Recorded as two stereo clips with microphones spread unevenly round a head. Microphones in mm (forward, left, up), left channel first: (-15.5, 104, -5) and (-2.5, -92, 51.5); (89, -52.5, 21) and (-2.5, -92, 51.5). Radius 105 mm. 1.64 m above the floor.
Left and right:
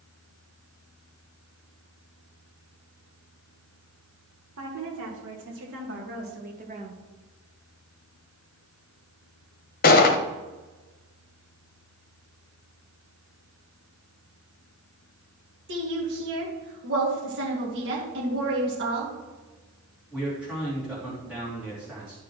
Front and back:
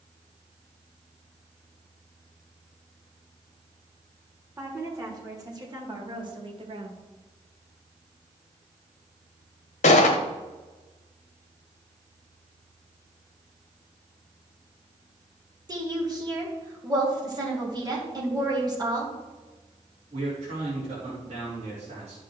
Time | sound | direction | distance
4.6 | a woman speaking | 105° right | 4.5 m
9.8 | a gunshot | 40° left | 0.8 m
15.7 | a woman speaking | 110° right | 2.5 m
20.1 | a man speaking | 170° right | 3 m